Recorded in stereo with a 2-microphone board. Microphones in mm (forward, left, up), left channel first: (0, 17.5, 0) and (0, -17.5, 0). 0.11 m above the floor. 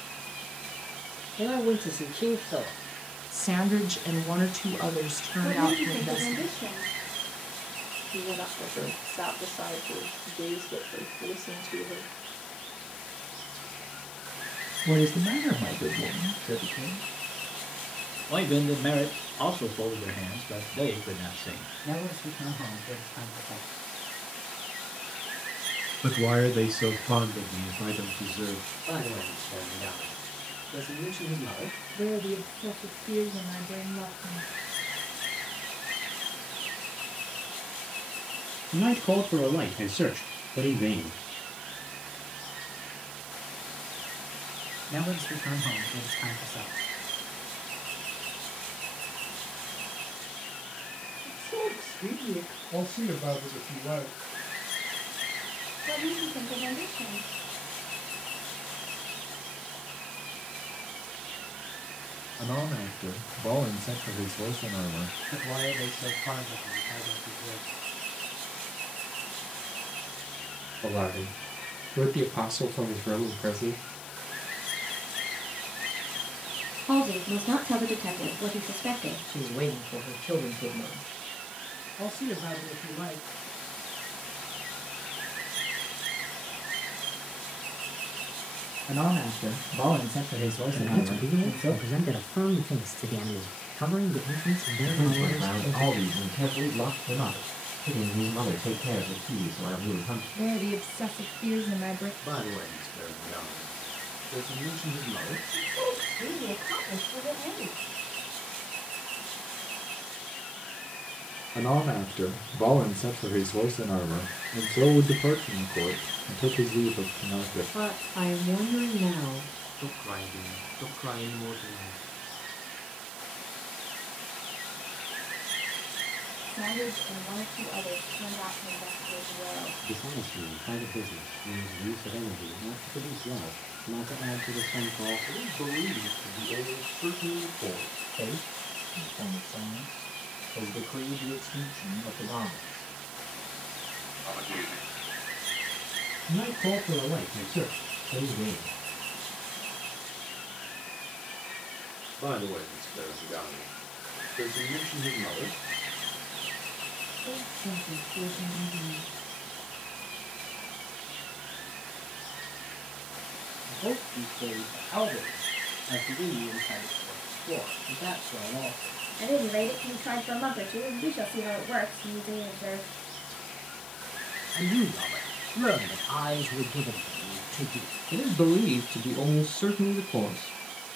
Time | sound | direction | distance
1.4 | a man speaking | 30° right (ahead or behind) | 2 m
3.3 | a woman speaking | 10° right (ahead or behind) | 1.3 m
5.4 | a woman speaking | 15° right (ahead or behind) | 4.5 m
8.1 | a woman speaking | 5° right (ahead or behind) | 4.5 m
14.8 | a man speaking | 30° right (ahead or behind) | 1.9 m
18.3 | a man speaking | 25° left (ahead or behind) | 1.7 m
21.8 | a man speaking | 35° right (ahead or behind) | 3 m
26.0 | a man speaking | 20° right (ahead or behind) | 1.2 m
28.8 | a man speaking | centre (ahead or behind) | 3.5 m
31.9 | a woman speaking | 35° right (ahead or behind) | 1.9 m
38.7 | a man speaking | 20° right (ahead or behind) | 3 m
44.9 | a man speaking | 10° left (ahead or behind) | 1.1 m
51.2 | a woman speaking | 20° left (ahead or behind) | 2 m
52.7 | a man speaking | 30° left (ahead or behind) | 2 m
55.9 | a woman speaking | 15° right (ahead or behind) | 5 m
62.4 | a man speaking | 10° left (ahead or behind) | 1.1 m
65.3 | a man speaking | 5° left (ahead or behind) | 6 m
70.8 | a man speaking | 15° right (ahead or behind) | 2 m
76.9 | a woman speaking | 50° right (ahead or behind) | 3 m
79.3 | a man speaking | centre (ahead or behind) | 2.5 m
82.0 | a man speaking | 15° left (ahead or behind) | 1.2 m
88.9 | a man speaking | 25° right (ahead or behind) | 2 m
90.7 | a man speaking | 10° left (ahead or behind) | 1.3 m
94.8 | a man speaking | 30° right (ahead or behind) | 5 m
100.3 | a woman speaking | 15° right (ahead or behind) | 2 m
102.2 | a man speaking | 20° right (ahead or behind) | 3.5 m
105.5 | a woman speaking | 40° right (ahead or behind) | 4.5 m
111.5 | a man speaking | 30° left (ahead or behind) | 1.5 m
117.7 | a woman speaking | 10° left (ahead or behind) | 2.0 m
119.8 | a man speaking | 20° right (ahead or behind) | 1.3 m
126.4 | a woman speaking | 10° right (ahead or behind) | 4 m
129.8 | a man speaking | 15° right (ahead or behind) | 3 m
135.3 | a man speaking | 35° right (ahead or behind) | 4.5 m
138.2 | a man speaking | centre (ahead or behind) | 5.5 m
144.2 | a man speaking | 15° right (ahead or behind) | 5.5 m
146.3 | a man speaking | 25° left (ahead or behind) | 2.5 m
152.2 | a man speaking | 30° right (ahead or behind) | 4.5 m
157.2 | a woman speaking | 15° right (ahead or behind) | 2.5 m
163.7 | a man speaking | 15° right (ahead or behind) | 3.5 m
169.2 | a woman speaking | 45° right (ahead or behind) | 2.5 m
174.6 | a man speaking | 10° left (ahead or behind) | 1.3 m
178.1 | a man speaking | 35° left (ahead or behind) | 2 m